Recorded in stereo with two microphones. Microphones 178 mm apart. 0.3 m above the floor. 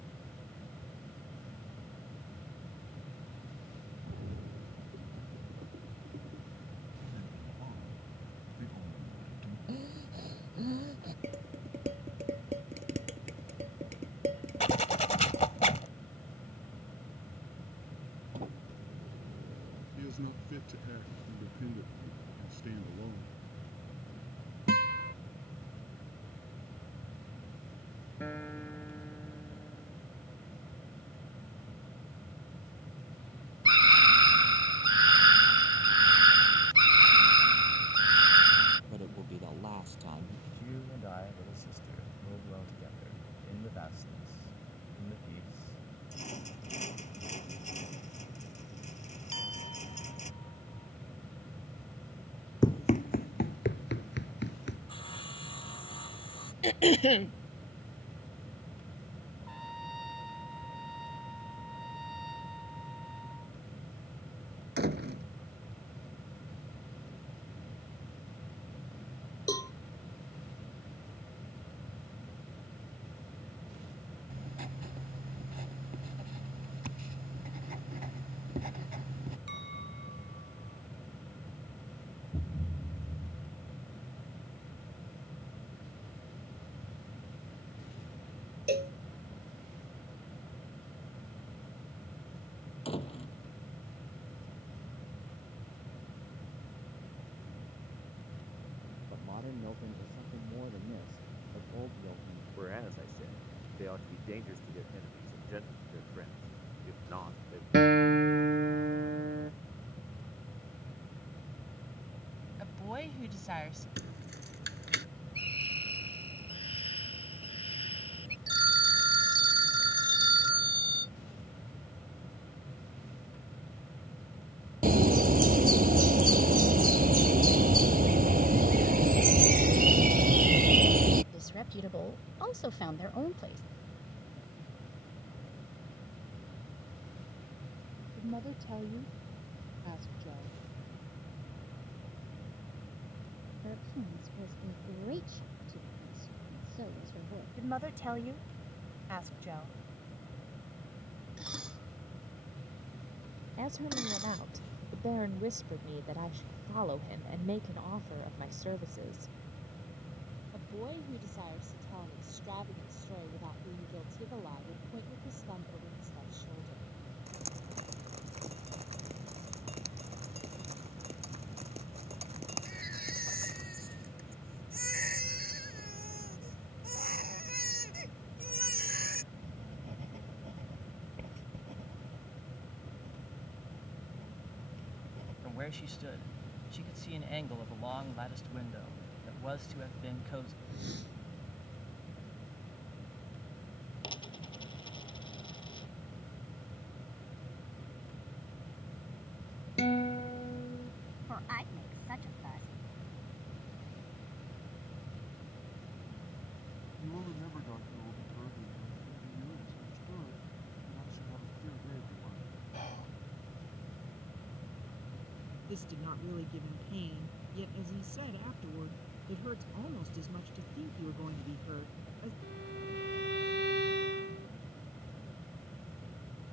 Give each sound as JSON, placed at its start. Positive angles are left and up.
{"t": 4.1, "sound": "a splash", "side_deg": -70}
{"t": 7.0, "sound": "a man speaking", "side_deg": -55}
{"t": 9.7, "sound": "breathing", "side_deg": -55}
{"t": 11.2, "sound": "dishes clattering", "side_deg": -40}
{"t": 14.6, "sound": "a zipper", "side_deg": 40}
{"t": 18.3, "sound": "a sliding door", "side_deg": -45}
{"t": 20.0, "sound": "a man speaking", "side_deg": -60}
{"t": 24.7, "sound": "a guitar", "side_deg": -65}
{"t": 28.2, "sound": "a guitar", "side_deg": 10}
{"t": 33.6, "sound": "a scream", "side_deg": -25}
{"t": 38.9, "sound": "a man speaking", "side_deg": -35}
{"t": 40.5, "sound": "a man speaking", "side_deg": 15}
{"t": 46.1, "sound": "a rattle", "side_deg": 40}
{"t": 49.3, "sound": "a clink", "side_deg": 35}
{"t": 52.6, "sound": "running footsteps", "side_deg": 25}
{"t": 54.9, "sound": "sawing", "side_deg": 30}
{"t": 56.6, "sound": "throat clearing", "side_deg": 40}
{"t": 59.5, "sound": "a trumpet", "side_deg": 0}
{"t": 64.8, "sound": "a door slam", "side_deg": -70}
{"t": 69.5, "sound": "a cowbell", "side_deg": 20}
{"t": 74.3, "sound": "writing", "side_deg": -50}
{"t": 79.5, "sound": "a clink", "side_deg": -80}
{"t": 82.3, "sound": "a thud", "side_deg": 20}
{"t": 88.7, "sound": "a cowbell", "side_deg": -65}
{"t": 92.8, "sound": "a door slam", "side_deg": 35}
{"t": 99.1, "sound": "a man speaking", "side_deg": -45}
{"t": 102.6, "sound": "a man speaking", "side_deg": -10}
{"t": 107.7, "sound": "a guitar", "side_deg": -75}
{"t": 112.6, "sound": "a woman speaking", "side_deg": 0}
{"t": 114.0, "sound": "keys jangling", "side_deg": -75}
{"t": 115.3, "sound": "a scream", "side_deg": 30}
{"t": 118.5, "sound": "a phone ringing", "side_deg": -25}
{"t": 124.8, "sound": "a bird", "side_deg": -55}
{"t": 131.3, "sound": "a woman speaking", "side_deg": 25}
{"t": 138.2, "sound": "a woman speaking", "side_deg": -25}
{"t": 143.6, "sound": "a woman speaking", "side_deg": -50}
{"t": 147.6, "sound": "a woman speaking", "side_deg": -15}
{"t": 151.4, "sound": "dishes clattering", "side_deg": -5}
{"t": 153.6, "sound": "a woman speaking", "side_deg": -40}
{"t": 160.5, "sound": "a woman speaking", "side_deg": -20}
{"t": 167.3, "sound": "dripping", "side_deg": -35}
{"t": 172.7, "sound": "a baby crying", "side_deg": -60}
{"t": 179.3, "sound": "writing", "side_deg": -40}
{"t": 185.4, "sound": "a man speaking", "side_deg": 0}
{"t": 190.6, "sound": "a whoosh", "side_deg": -85}
{"t": 194.0, "sound": "a dropped coin", "side_deg": 25}
{"t": 199.8, "sound": "a guitar", "side_deg": 35}
{"t": 201.3, "sound": "a woman speaking", "side_deg": -10}
{"t": 207.0, "sound": "a man speaking", "side_deg": 20}
{"t": 212.7, "sound": "whispering", "side_deg": 50}
{"t": 215.7, "sound": "a woman speaking", "side_deg": -35}
{"t": 222.4, "sound": "a violin", "side_deg": -75}